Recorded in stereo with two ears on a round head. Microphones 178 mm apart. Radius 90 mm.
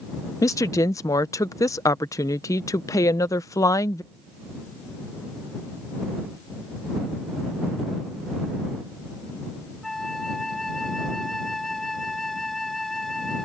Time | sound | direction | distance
0.4 | a woman speaking | 15° left (ahead or behind) | ?
9.8 | a flute | 5° left (ahead or behind) | ?